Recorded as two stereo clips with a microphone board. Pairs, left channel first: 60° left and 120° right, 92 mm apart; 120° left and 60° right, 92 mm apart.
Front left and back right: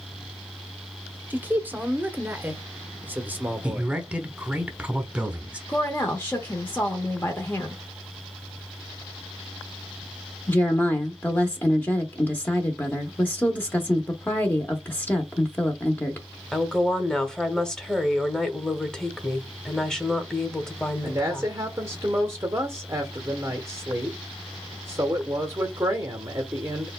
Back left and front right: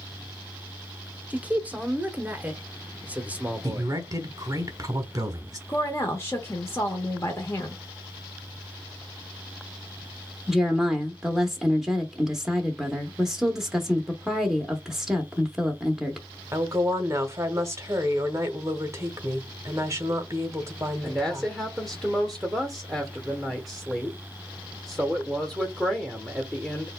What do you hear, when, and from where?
1.3 s a man speaking: 100° right, 0.7 m
3.6 s a man speaking: 50° right, 1.0 m
5.7 s a woman speaking: 100° left, 0.8 m
10.5 s a woman speaking: 20° left, 0.8 m
16.5 s a woman speaking: 20° right, 1.0 m
21.0 s a woman speaking: 150° right, 0.9 m